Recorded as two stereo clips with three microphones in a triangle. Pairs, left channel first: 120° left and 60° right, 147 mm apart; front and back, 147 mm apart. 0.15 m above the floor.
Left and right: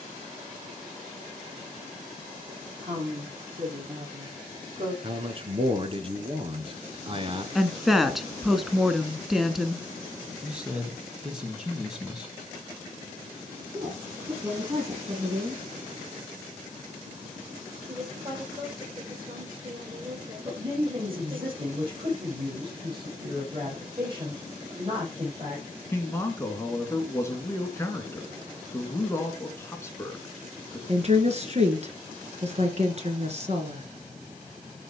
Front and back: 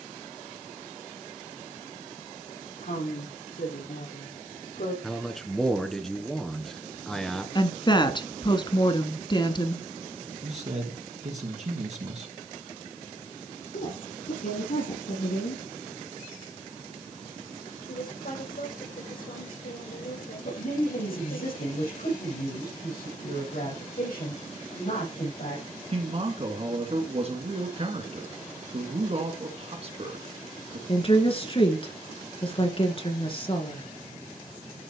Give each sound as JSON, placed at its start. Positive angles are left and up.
{"t": 2.8, "sound": "a woman speaking", "azimuth_deg": -15, "distance_m": 5.5}
{"t": 5.0, "sound": "a man speaking", "azimuth_deg": -85, "distance_m": 1.3}
{"t": 7.5, "sound": "a woman speaking", "azimuth_deg": 30, "distance_m": 1.2}
{"t": 10.4, "sound": "a man speaking", "azimuth_deg": -145, "distance_m": 5.0}
{"t": 13.7, "sound": "a woman speaking", "azimuth_deg": 5, "distance_m": 5.0}
{"t": 17.9, "sound": "a woman speaking", "azimuth_deg": -5, "distance_m": 5.0}
{"t": 20.4, "sound": "a man speaking", "azimuth_deg": -5, "distance_m": 6.0}
{"t": 25.9, "sound": "a man speaking", "azimuth_deg": -175, "distance_m": 2.0}
{"t": 30.9, "sound": "a woman speaking", "azimuth_deg": -40, "distance_m": 2.5}